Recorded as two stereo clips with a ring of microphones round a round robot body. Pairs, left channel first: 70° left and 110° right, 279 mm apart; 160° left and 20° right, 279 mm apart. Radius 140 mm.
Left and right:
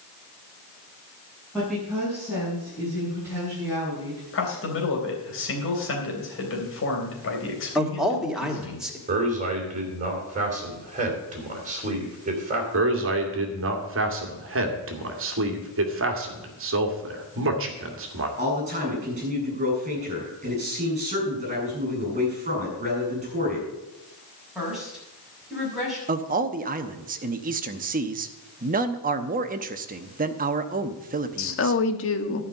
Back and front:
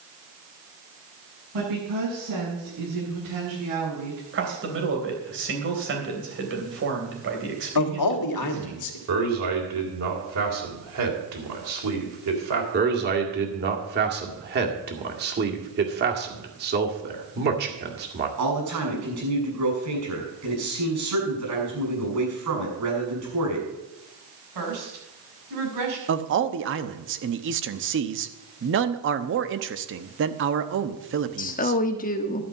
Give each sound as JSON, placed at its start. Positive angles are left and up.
{"t": 1.5, "sound": "a woman speaking", "azimuth_deg": -20, "distance_m": 7.0}
{"t": 4.3, "sound": "a man speaking", "azimuth_deg": 25, "distance_m": 3.0}
{"t": 7.8, "sound": "a man speaking", "azimuth_deg": 160, "distance_m": 1.8}
{"t": 9.1, "sound": "a man speaking", "azimuth_deg": -50, "distance_m": 3.5}
{"t": 12.7, "sound": "a man speaking", "azimuth_deg": -75, "distance_m": 2.0}
{"t": 18.4, "sound": "a man speaking", "azimuth_deg": -45, "distance_m": 7.5}
{"t": 24.6, "sound": "a woman speaking", "azimuth_deg": -25, "distance_m": 6.5}
{"t": 26.1, "sound": "a man speaking", "azimuth_deg": -60, "distance_m": 0.9}
{"t": 31.4, "sound": "a woman speaking", "azimuth_deg": 100, "distance_m": 1.3}